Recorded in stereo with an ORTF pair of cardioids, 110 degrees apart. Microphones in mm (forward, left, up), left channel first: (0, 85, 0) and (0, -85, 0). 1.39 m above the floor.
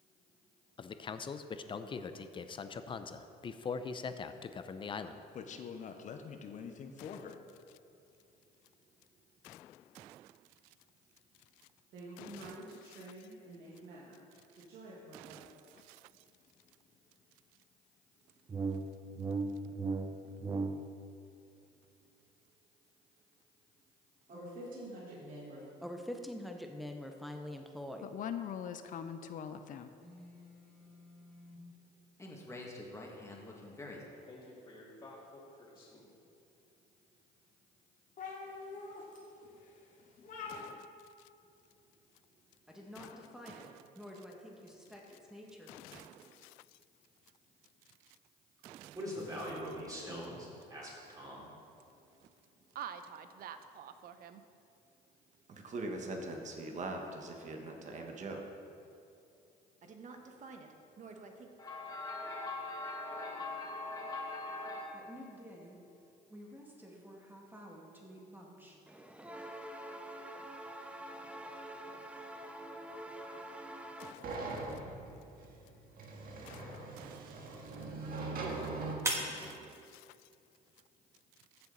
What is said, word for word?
of the counsels which Don Quixote gave Sancho Panza before he set out to govern the island. But she will not let me do anything for her. They will command to trade and make merry, the joy of her Over fifteen hundred men were finally employed. But one rule is common to all of them. Amos raised his right hand, looking very... Thank you for your thoughtful courtesy. I did not define it, nor do I think you suspect its nature. What is the value of these stones? Asked Tom. I tied that off for him. On concluding the sentence, he laughed as if he had meant to aim a joke. I did not define it, nor do I think... At midday, we rested for a half hour to eat lunch.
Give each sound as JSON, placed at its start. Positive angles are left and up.
{"t": 0.8, "sound": "a man speaking", "azimuth_deg": 30, "distance_m": 0.6}
{"t": 5.3, "sound": "a man speaking", "azimuth_deg": 50, "distance_m": 0.9}
{"t": 11.9, "sound": "a woman speaking", "azimuth_deg": -65, "distance_m": 1.8}
{"t": 18.5, "sound": "a whoosh", "azimuth_deg": -25, "distance_m": 0.6}
{"t": 24.3, "sound": "a woman speaking", "azimuth_deg": -55, "distance_m": 4.0}
{"t": 25.8, "sound": "a woman speaking", "azimuth_deg": 0, "distance_m": 0.8}
{"t": 28.0, "sound": "a woman speaking", "azimuth_deg": 55, "distance_m": 0.7}
{"t": 30.0, "sound": "a phone buzzing", "azimuth_deg": 5, "distance_m": 2.5}
{"t": 32.2, "sound": "a man speaking", "azimuth_deg": 15, "distance_m": 2.0}
{"t": 34.1, "sound": "a man speaking", "azimuth_deg": 25, "distance_m": 2.5}
{"t": 38.2, "sound": "a cat meowing", "azimuth_deg": 55, "distance_m": 2.0}
{"t": 42.7, "sound": "a woman speaking", "azimuth_deg": -5, "distance_m": 1.8}
{"t": 49.0, "sound": "a man speaking", "azimuth_deg": -20, "distance_m": 4.0}
{"t": 52.8, "sound": "a woman speaking", "azimuth_deg": -65, "distance_m": 0.7}
{"t": 55.5, "sound": "a man speaking", "azimuth_deg": -45, "distance_m": 1.6}
{"t": 59.8, "sound": "a woman speaking", "azimuth_deg": -45, "distance_m": 1.4}
{"t": 61.6, "sound": "a bell", "azimuth_deg": 20, "distance_m": 1.6}
{"t": 64.9, "sound": "a woman speaking", "azimuth_deg": -10, "distance_m": 2.0}
{"t": 68.9, "sound": "a bell", "azimuth_deg": -5, "distance_m": 0.7}
{"t": 74.2, "sound": "a sliding door", "azimuth_deg": -60, "distance_m": 1.7}
{"t": 79.0, "sound": "breaking glass", "azimuth_deg": -15, "distance_m": 1.4}